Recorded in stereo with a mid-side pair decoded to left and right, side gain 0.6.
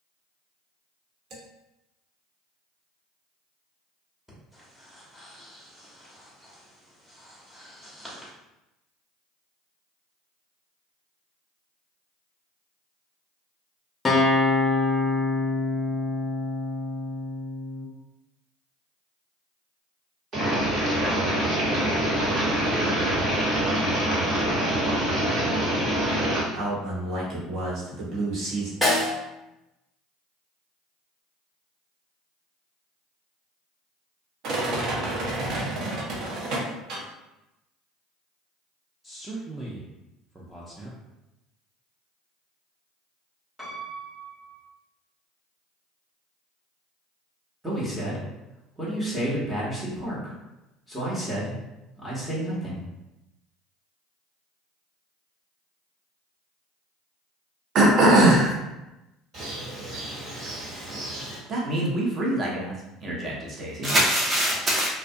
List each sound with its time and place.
1.3 s a man speaking: 55° right, 1.2 m
4.3 s breathing: straight ahead, 1.0 m
14.1 s a guitar: 25° left, 0.5 m
20.3 s boiling: 45° right, 1.3 m
26.5 s a man speaking: 60° right, 1.2 m
28.8 s a snare drum: 10° right, 1.1 m
34.4 s a rattle: 65° right, 0.6 m
39.0 s a man speaking: 10° right, 0.6 m
43.6 s a piano: 5° right, 1.0 m
47.6 s a man speaking: 10° right, 1.0 m
57.8 s throat clearing: 50° right, 0.6 m
59.3 s a bird: 45° right, 1.4 m
61.5 s a man speaking: 35° right, 0.8 m
63.8 s crumpling: 25° right, 0.7 m